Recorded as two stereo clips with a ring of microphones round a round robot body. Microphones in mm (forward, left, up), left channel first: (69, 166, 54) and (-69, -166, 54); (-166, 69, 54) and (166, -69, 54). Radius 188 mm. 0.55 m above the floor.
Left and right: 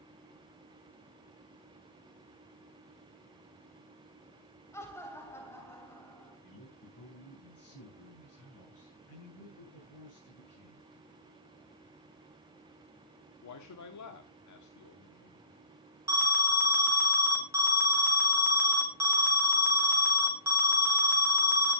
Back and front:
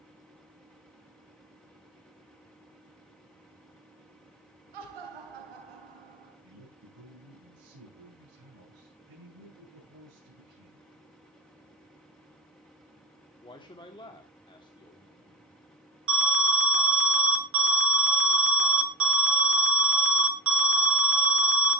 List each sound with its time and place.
4.7 s laughter: 15° right, 2.5 m
6.4 s a man speaking: 15° left, 10 m
13.4 s a man speaking: 85° left, 1.4 m
16.1 s an alarm: 35° right, 2 m